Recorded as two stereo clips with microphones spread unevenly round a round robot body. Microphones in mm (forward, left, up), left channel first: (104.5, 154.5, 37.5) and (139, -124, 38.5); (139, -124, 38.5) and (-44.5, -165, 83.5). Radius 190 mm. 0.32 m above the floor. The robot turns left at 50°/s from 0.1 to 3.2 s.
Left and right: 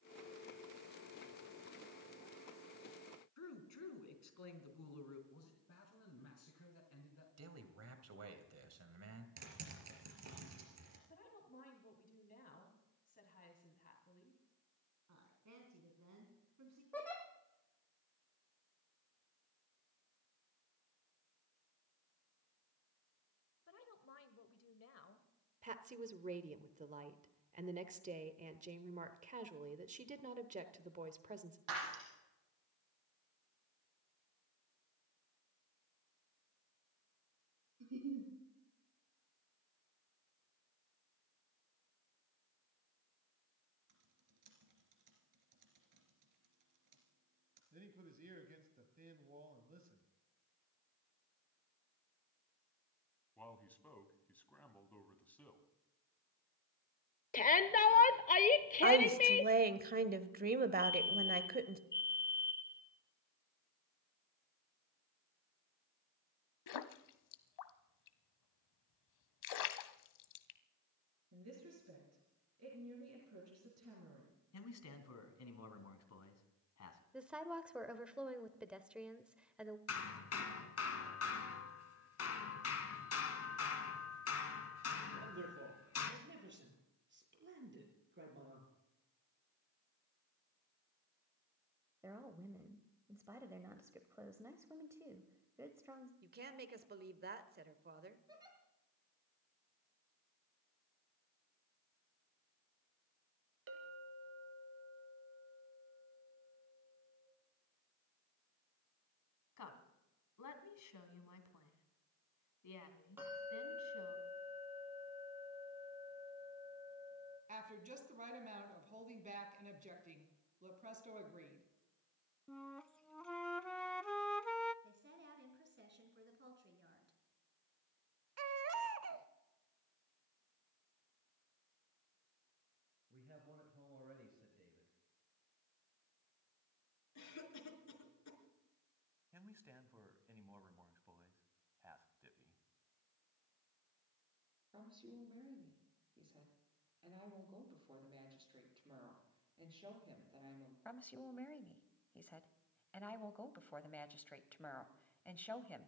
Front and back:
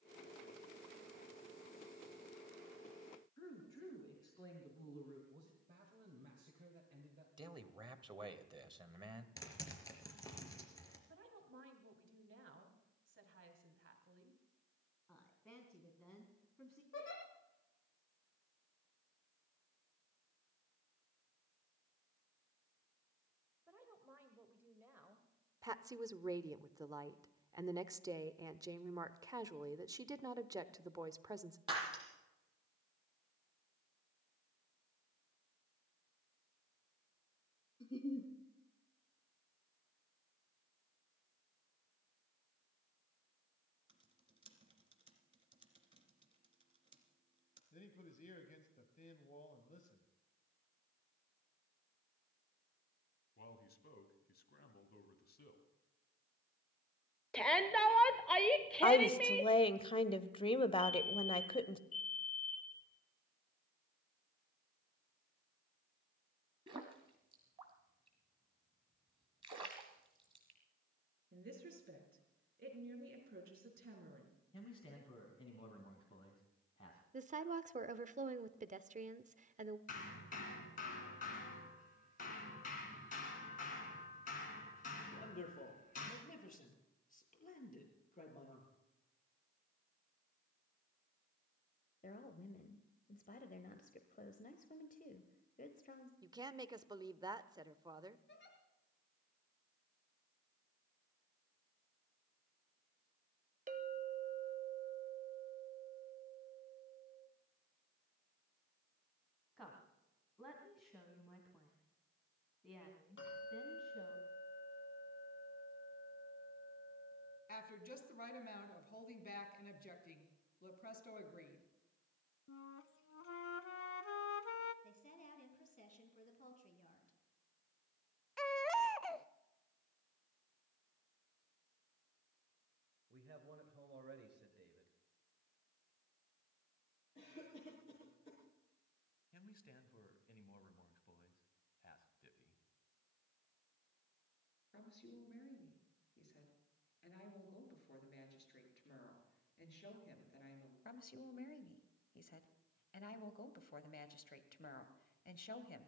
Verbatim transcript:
Dilly raps away at this, and the man. But I don't mind what we do now, said Hyacinth happily. I fancied it then, from seeing But I don't mind what we do now. Patsy was radiant with delight, and the next day Aunt Jane remarked casually that she did not object to the boy's presence. Then he put his ear against the thin wall and listened. While he spoke, he scrambled over the sill. Ten dollars? Are you kidding me? I used to lay and kind of dream about it when I couldn't. In this respect, it nearly approaches the tamarind. Can we stand for any more remarks, boys? Hassle. The sidewalks were overflowing with pedestrians, and the Wonderful! Magnificent! Splendid! Cried my uncle. They're all women. In spite of their nondescript clothes, nice women too. Good, strong... You can't make us believe that, said her father. Come, let me show you my plan. The Adderley then showed... After just the right amount of holding back and objecting, Lepresto agreed. They set out in procession for the poultry yard. We have one at home already, said David. Can we stand for any more remarks, boys? Asked Dippy. Promise you will marry me, he said, and I will go before the magistrate tomorrow and show him that I am a... Promise you will marry me, he said, and I will go before the magistrate tomorrow and show him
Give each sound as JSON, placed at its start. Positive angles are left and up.
{"t": 3.4, "sound": "a woman speaking", "azimuth_deg": 85, "distance_m": 4.0}
{"t": 5.3, "sound": "a man speaking", "azimuth_deg": 135, "distance_m": 2.5}
{"t": 7.4, "sound": "a man speaking", "azimuth_deg": -95, "distance_m": 2.0}
{"t": 9.4, "sound": "typing on a keyboard", "azimuth_deg": -60, "distance_m": 4.0}
{"t": 11.1, "sound": "a woman speaking", "azimuth_deg": 160, "distance_m": 2.5}
{"t": 15.1, "sound": "a woman speaking", "azimuth_deg": -70, "distance_m": 4.0}
{"t": 16.9, "sound": "a giggle", "azimuth_deg": 15, "distance_m": 5.5}
{"t": 23.7, "sound": "a woman speaking", "azimuth_deg": 100, "distance_m": 1.5}
{"t": 25.6, "sound": "a woman speaking", "azimuth_deg": -85, "distance_m": 1.0}
{"t": 31.7, "sound": "breaking glass", "azimuth_deg": -105, "distance_m": 7.5}
{"t": 37.8, "sound": "a giggle", "azimuth_deg": -50, "distance_m": 3.5}
{"t": 43.9, "sound": "typing on a keyboard", "azimuth_deg": -110, "distance_m": 3.0}
{"t": 47.7, "sound": "a man speaking", "azimuth_deg": -25, "distance_m": 1.9}
{"t": 53.4, "sound": "a man speaking", "azimuth_deg": 15, "distance_m": 2.5}
{"t": 57.3, "sound": "a shout", "azimuth_deg": 70, "distance_m": 0.9}
{"t": 58.8, "sound": "a woman speaking", "azimuth_deg": -30, "distance_m": 1.3}
{"t": 60.8, "sound": "a fire alarm", "azimuth_deg": 50, "distance_m": 5.0}
{"t": 66.7, "sound": "a splash", "azimuth_deg": 115, "distance_m": 0.7}
{"t": 71.3, "sound": "a woman speaking", "azimuth_deg": -130, "distance_m": 5.0}
{"t": 74.5, "sound": "a man speaking", "azimuth_deg": 75, "distance_m": 3.0}
{"t": 77.1, "sound": "a woman speaking", "azimuth_deg": -165, "distance_m": 0.9}
{"t": 79.9, "sound": "hammering", "azimuth_deg": 65, "distance_m": 2.0}
{"t": 85.1, "sound": "a man speaking", "azimuth_deg": -35, "distance_m": 7.0}
{"t": 92.0, "sound": "a woman speaking", "azimuth_deg": -5, "distance_m": 1.4}
{"t": 96.2, "sound": "a woman speaking", "azimuth_deg": -90, "distance_m": 1.0}
{"t": 98.3, "sound": "a giggle", "azimuth_deg": -5, "distance_m": 5.5}
{"t": 103.7, "sound": "a clink", "azimuth_deg": -115, "distance_m": 1.5}
{"t": 109.6, "sound": "a woman speaking", "azimuth_deg": 100, "distance_m": 2.5}
{"t": 113.2, "sound": "a bell", "azimuth_deg": 0, "distance_m": 9.0}
{"t": 117.5, "sound": "a woman speaking", "azimuth_deg": -20, "distance_m": 4.0}
{"t": 122.5, "sound": "a flute", "azimuth_deg": 10, "distance_m": 0.5}
{"t": 124.8, "sound": "a woman speaking", "azimuth_deg": -35, "distance_m": 4.5}
{"t": 128.4, "sound": "a baby crying", "azimuth_deg": -65, "distance_m": 0.8}
{"t": 133.1, "sound": "a man speaking", "azimuth_deg": -140, "distance_m": 2.0}
{"t": 137.2, "sound": "a cough", "azimuth_deg": 80, "distance_m": 5.0}
{"t": 139.3, "sound": "a man speaking", "azimuth_deg": 0, "distance_m": 2.0}
{"t": 144.7, "sound": "a woman speaking", "azimuth_deg": -10, "distance_m": 8.0}
{"t": 150.8, "sound": "a woman speaking", "azimuth_deg": 15, "distance_m": 1.8}